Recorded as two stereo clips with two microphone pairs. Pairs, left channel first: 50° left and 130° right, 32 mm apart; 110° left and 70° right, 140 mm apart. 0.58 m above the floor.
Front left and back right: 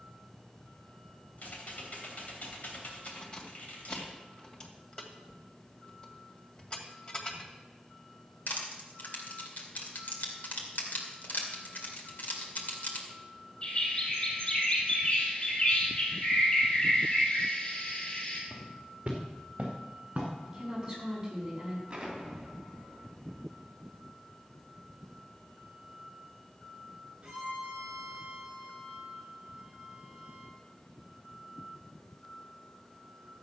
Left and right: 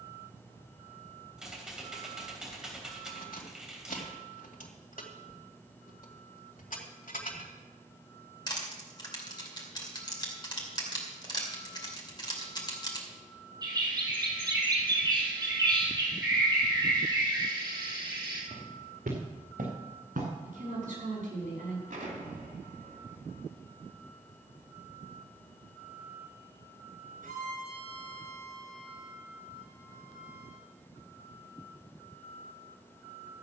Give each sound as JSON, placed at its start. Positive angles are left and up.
{"t": 1.4, "sound": "typing on a keyboard", "azimuth_deg": 15, "distance_m": 3.0}
{"t": 3.1, "sound": "keys jangling", "azimuth_deg": 105, "distance_m": 2.0}
{"t": 8.5, "sound": "crushing", "azimuth_deg": 55, "distance_m": 2.5}
{"t": 13.6, "sound": "a bird", "azimuth_deg": -10, "distance_m": 3.0}
{"t": 18.5, "sound": "footsteps", "azimuth_deg": -60, "distance_m": 3.5}
{"t": 20.4, "sound": "a woman speaking", "azimuth_deg": -60, "distance_m": 6.0}
{"t": 21.9, "sound": "an explosion", "azimuth_deg": -65, "distance_m": 3.0}
{"t": 27.2, "sound": "a violin", "azimuth_deg": -70, "distance_m": 6.0}